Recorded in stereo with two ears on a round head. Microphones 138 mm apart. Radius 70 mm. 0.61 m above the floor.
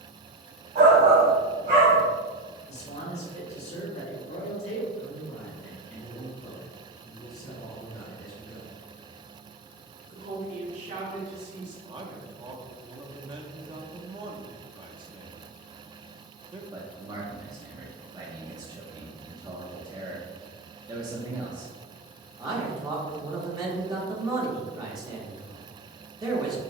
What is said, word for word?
The swan is fit to serve at the royal table of the lion, and he won't blow it. We will settle all about it as we go. The Colby shouted to cease. I can talk with one of the men who got the morning by his name. But Martin is hammered, biting against choking, and calling the terror. There was something else. I can talk with one of the men who got the money, cried Stanley. There was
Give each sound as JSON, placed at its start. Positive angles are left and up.
{"t": 0.8, "sound": "a shout", "side_deg": -70, "distance_m": 2.0}
{"t": 2.7, "sound": "a man speaking", "side_deg": 45, "distance_m": 1.9}
{"t": 5.0, "sound": "a man speaking", "side_deg": 25, "distance_m": 1.3}
{"t": 10.1, "sound": "a woman speaking", "side_deg": -55, "distance_m": 1.9}
{"t": 11.8, "sound": "a man speaking", "side_deg": -30, "distance_m": 0.6}
{"t": 16.7, "sound": "a man speaking", "side_deg": -25, "distance_m": 0.6}
{"t": 22.4, "sound": "a man speaking", "side_deg": -25, "distance_m": 0.9}